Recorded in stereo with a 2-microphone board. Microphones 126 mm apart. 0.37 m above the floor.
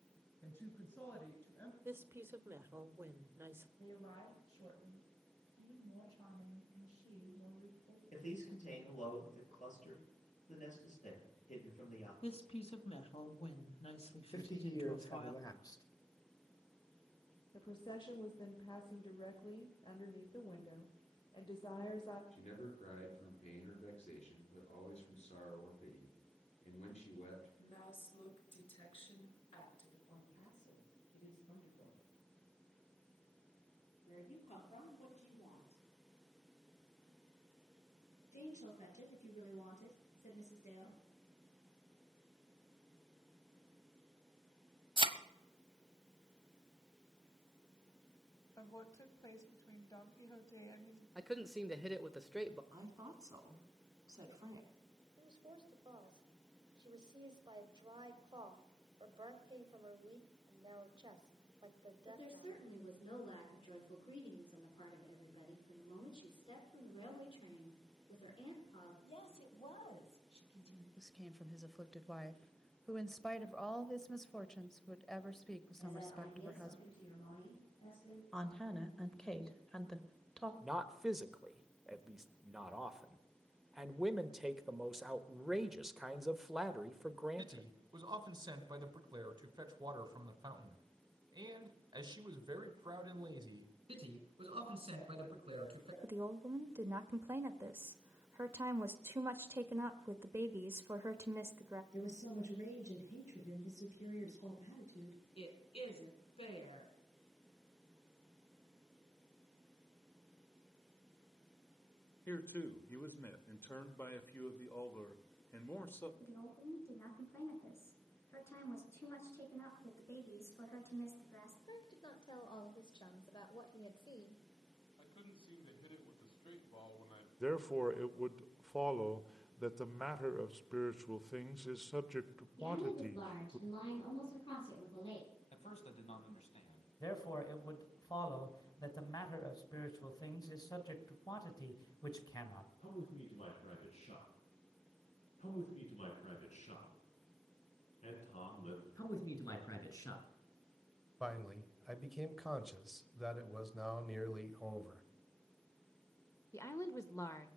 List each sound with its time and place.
0.4 s a woman speaking: 20° left (ahead or behind), 2.5 m
1.9 s a woman speaking: 20° right (ahead or behind), 1.0 m
3.8 s a woman speaking: 30° left (ahead or behind), 6.5 m
8.1 s a man speaking: 70° left (ahead or behind), 9.5 m
12.2 s a woman speaking: 55° left (ahead or behind), 2.0 m
14.3 s a man speaking: 30° left (ahead or behind), 1.7 m
17.5 s a woman speaking: 40° left (ahead or behind), 1.8 m
22.3 s a man speaking: 60° left (ahead or behind), 7 m
27.6 s a woman speaking: 45° left (ahead or behind), 5 m
30.1 s a man speaking: 75° left (ahead or behind), 8.5 m
34.1 s a woman speaking: 60° left (ahead or behind), 6 m
38.3 s a woman speaking: 75° left (ahead or behind), 6.5 m
45.0 s a thud: 40° right (ahead or behind), 1.0 m
48.6 s a woman speaking: 30° left (ahead or behind), 1.7 m
51.1 s a man speaking: centre (ahead or behind), 0.8 m
52.7 s a woman speaking: 25° right (ahead or behind), 3 m
55.2 s a woman speaking: 35° right (ahead or behind), 1.8 m
62.1 s a woman speaking: 40° left (ahead or behind), 6 m
69.0 s a woman speaking: 55° left (ahead or behind), 3 m
71.0 s a woman speaking: 5° left (ahead or behind), 1.2 m
75.8 s a woman speaking: 45° left (ahead or behind), 8 m
78.3 s a woman speaking: 5° left (ahead or behind), 1.8 m
80.6 s a man speaking: 5° right (ahead or behind), 1.1 m
87.4 s a man speaking: 35° right (ahead or behind), 1.4 m
93.9 s a man speaking: 45° right (ahead or behind), 5 m
96.0 s a woman speaking: 20° right (ahead or behind), 1.0 m
101.9 s a woman speaking: 80° left, 5.5 m
105.4 s a woman speaking: 55° left (ahead or behind), 4 m
112.3 s a man speaking: 15° left (ahead or behind), 1.1 m
116.2 s a woman speaking: 20° left (ahead or behind), 5 m
121.7 s a woman speaking: 35° left (ahead or behind), 1.1 m
125.0 s a man speaking: 45° left (ahead or behind), 2.5 m
127.4 s a man speaking: 5° right (ahead or behind), 0.8 m
132.6 s a woman speaking: 40° left (ahead or behind), 9 m
135.5 s a man speaking: 60° left (ahead or behind), 2.5 m
137.0 s a man speaking: 30° left (ahead or behind), 2.5 m
142.8 s a man speaking: 65° left (ahead or behind), 4.5 m
145.4 s a man speaking: 65° left (ahead or behind), 5 m
148.9 s a man speaking: 30° left (ahead or behind), 3.5 m
151.2 s a man speaking: centre (ahead or behind), 1.3 m
156.5 s a woman speaking: 25° left (ahead or behind), 1.0 m